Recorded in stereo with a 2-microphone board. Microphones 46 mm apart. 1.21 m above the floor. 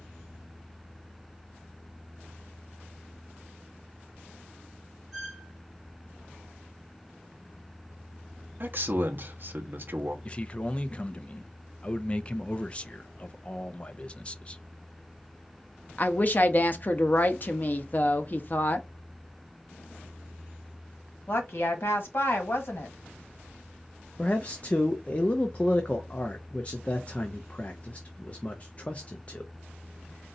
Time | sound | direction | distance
5.1 | a squeak | 5° right (ahead or behind) | 2 m
8.6 | a man speaking | 45° right (ahead or behind) | 1.0 m
10.2 | a man speaking | 25° left (ahead or behind) | 0.5 m
16.0 | a woman speaking | 40° left (ahead or behind) | 0.6 m
21.3 | a woman speaking | 50° left (ahead or behind) | 1.6 m
24.2 | a man speaking | 30° left (ahead or behind) | 0.6 m